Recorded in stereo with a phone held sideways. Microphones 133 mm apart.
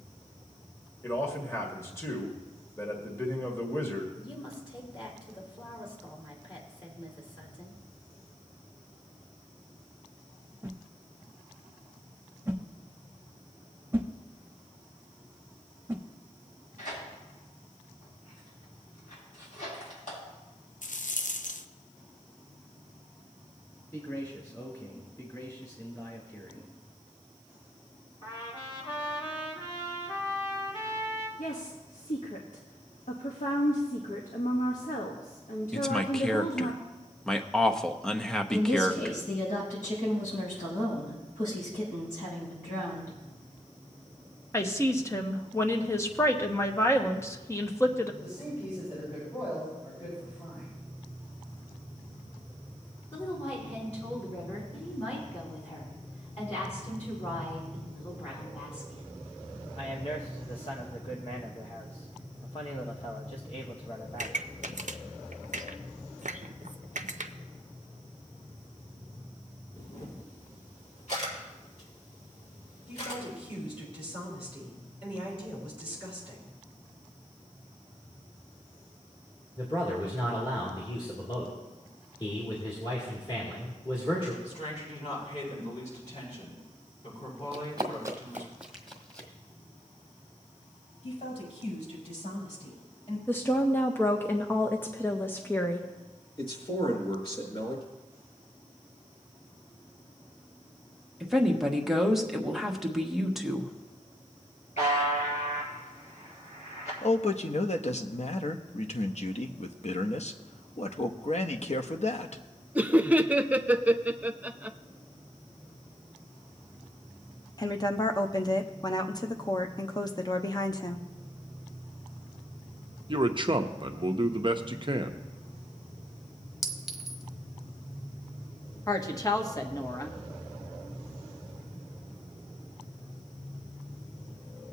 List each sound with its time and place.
1.0 s a man speaking: 20° left (ahead or behind), 1.8 m
4.2 s a woman speaking: 40° left (ahead or behind), 3 m
10.6 s a whoosh: 15° right (ahead or behind), 0.8 m
16.8 s tearing paper: 75° left (ahead or behind), 5.5 m
20.8 s a rattle: 70° left (ahead or behind), 0.6 m
23.9 s a man speaking: 25° left (ahead or behind), 4.5 m
28.2 s a trumpet: 35° left (ahead or behind), 1.9 m
31.4 s a woman speaking: 70° left (ahead or behind), 1.2 m
35.7 s a man speaking: 5° left (ahead or behind), 0.8 m
38.5 s a woman speaking: 80° left, 6 m
44.5 s a woman speaking: 20° left (ahead or behind), 0.9 m
48.2 s a man speaking: 45° left (ahead or behind), 6 m
53.1 s a woman speaking: 55° left (ahead or behind), 6.5 m
59.8 s a man speaking: 45° left (ahead or behind), 1.1 m
64.2 s a pop: 65° right (ahead or behind), 0.6 m
69.8 s a camera shutter: 60° left (ahead or behind), 5 m
72.9 s a woman speaking: 45° left (ahead or behind), 4 m
79.6 s a man speaking: 35° left (ahead or behind), 2.5 m
84.4 s a woman speaking: 65° left (ahead or behind), 6.5 m
87.5 s running footsteps: 40° right (ahead or behind), 1.7 m; by 89.3 s 15° left (ahead or behind), 2.0 m
91.0 s a woman speaking: 55° left (ahead or behind), 5.5 m
93.3 s a woman speaking: 15° left (ahead or behind), 0.7 m
96.4 s a man speaking: 45° left (ahead or behind), 4.5 m
101.2 s a woman speaking: centre (ahead or behind), 1.2 m
104.8 s a buzzer: 60° left (ahead or behind), 3.5 m
107.0 s a man speaking: 55° left (ahead or behind), 0.8 m
112.8 s laughter: 10° right (ahead or behind), 0.6 m
117.6 s a woman speaking: 30° left (ahead or behind), 0.7 m
123.1 s a man speaking: 40° right (ahead or behind), 0.7 m
126.6 s a clink: centre (ahead or behind), 0.9 m
128.9 s a woman speaking: 25° left (ahead or behind), 1.1 m